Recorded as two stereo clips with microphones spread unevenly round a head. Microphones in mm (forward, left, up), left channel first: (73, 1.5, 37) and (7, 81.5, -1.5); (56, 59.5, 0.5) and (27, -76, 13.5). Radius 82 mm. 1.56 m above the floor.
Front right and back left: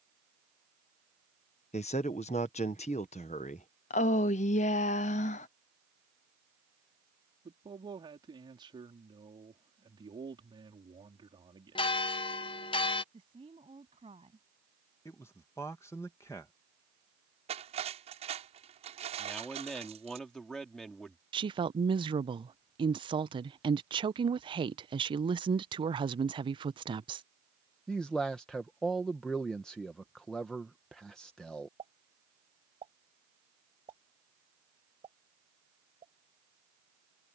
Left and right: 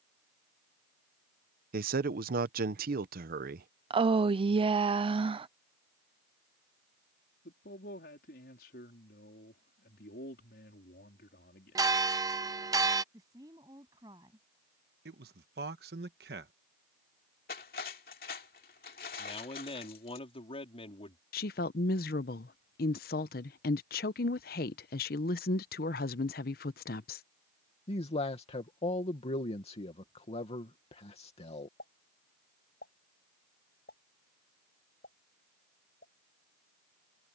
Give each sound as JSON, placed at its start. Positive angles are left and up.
{"t": 1.7, "sound": "a man speaking", "azimuth_deg": -95}
{"t": 3.9, "sound": "a woman speaking", "azimuth_deg": -50}
{"t": 7.5, "sound": "a man speaking", "azimuth_deg": 90}
{"t": 11.8, "sound": "a bell", "azimuth_deg": -40}
{"t": 13.1, "sound": "a woman speaking", "azimuth_deg": -170}
{"t": 15.1, "sound": "a man speaking", "azimuth_deg": -125}
{"t": 17.5, "sound": "cutlery clinking", "azimuth_deg": 110}
{"t": 19.2, "sound": "a man speaking", "azimuth_deg": 30}
{"t": 21.3, "sound": "a woman speaking", "azimuth_deg": 85}
{"t": 27.9, "sound": "a man speaking", "azimuth_deg": 35}
{"t": 31.8, "sound": "a pop", "azimuth_deg": 100}